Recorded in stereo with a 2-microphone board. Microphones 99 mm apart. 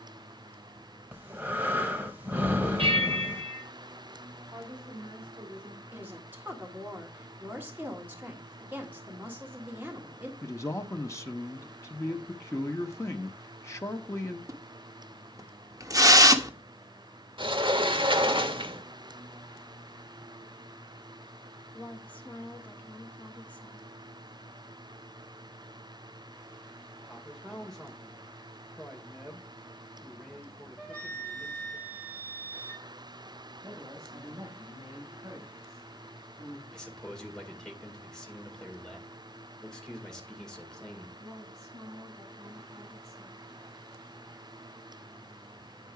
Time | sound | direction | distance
1.1 | breathing | 15° right (ahead or behind) | 1.3 m
2.8 | a bell | 65° right (ahead or behind) | 3 m
4.5 | a woman speaking | 50° right (ahead or behind) | 2.5 m
5.9 | a woman speaking | 15° right (ahead or behind) | 1.6 m
10.4 | a man speaking | 30° left (ahead or behind) | 0.7 m
14.5 | a splash | 35° right (ahead or behind) | 0.9 m
17.4 | a sliding door | 60° right (ahead or behind) | 0.8 m
21.7 | a woman speaking | 15° left (ahead or behind) | 1.3 m
27.1 | a man speaking | 5° left (ahead or behind) | 2 m
30.8 | a flute | 15° left (ahead or behind) | 3 m
33.6 | a man speaking | 30° right (ahead or behind) | 4 m
36.7 | a man speaking | 5° left (ahead or behind) | 1.8 m
41.2 | a woman speaking | 30° right (ahead or behind) | 4.5 m